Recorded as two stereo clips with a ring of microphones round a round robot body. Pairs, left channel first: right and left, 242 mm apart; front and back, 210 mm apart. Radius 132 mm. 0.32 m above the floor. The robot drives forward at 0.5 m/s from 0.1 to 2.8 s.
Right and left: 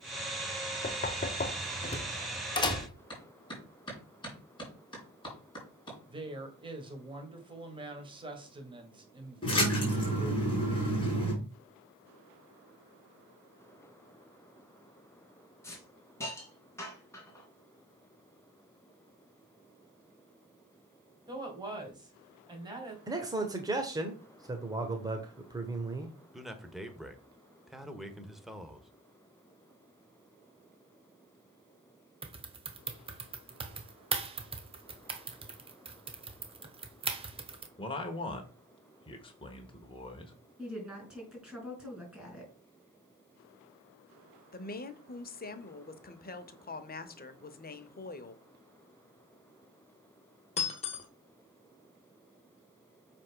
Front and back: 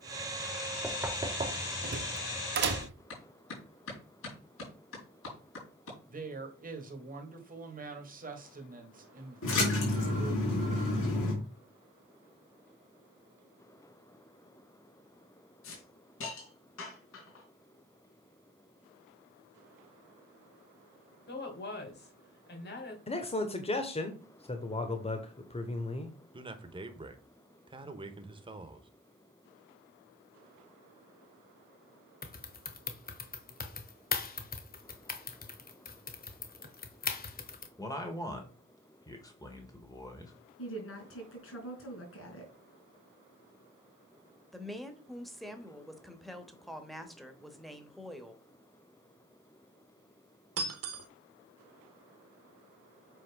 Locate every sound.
0.8 s knocking: 90° right, 0.6 m; by 2.9 s 160° right, 1.2 m
3.1 s a clap: 20° right, 4.5 m
6.1 s a woman speaking: 155° left, 2.0 m
9.4 s a splash: 20° right, 4.5 m
15.6 s a hiss: 10° right, 2.5 m
21.3 s a woman speaking: 20° left, 3 m
23.1 s a man speaking: 30° left, 1.1 m
26.3 s a man speaking: straight behind, 1.1 m
32.2 s typing on a keyboard: 30° left, 1.2 m
37.8 s a man speaking: 50° right, 1.1 m
40.6 s a woman speaking: 5° left, 4 m
44.5 s a woman speaking: 90° right, 1.1 m
50.6 s breaking glass: 155° right, 1.2 m